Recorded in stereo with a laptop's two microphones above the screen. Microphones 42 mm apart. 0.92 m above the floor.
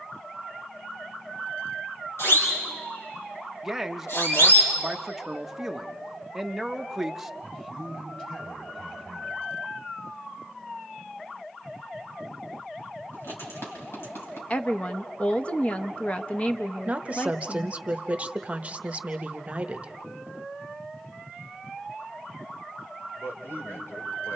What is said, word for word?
Gangs are marked by fraternal feeling, and narrow cliques human terror. Everyone, old and young throughout the neighborhood, not the substance with which the consciousness may be united.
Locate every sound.
2.2 s a siren: 85° left, 6.5 m; by 4.6 s 75° left (ahead or behind), 5.5 m
3.6 s a man speaking: 5° right (ahead or behind), 0.7 m
7.4 s a man speaking: 20° left (ahead or behind), 6 m
13.1 s writing: 60° left (ahead or behind), 6.5 m
14.5 s a woman speaking: 30° left (ahead or behind), 0.8 m
16.9 s a woman speaking: 30° right (ahead or behind), 0.8 m
23.1 s a man speaking: 75° left (ahead or behind), 3.5 m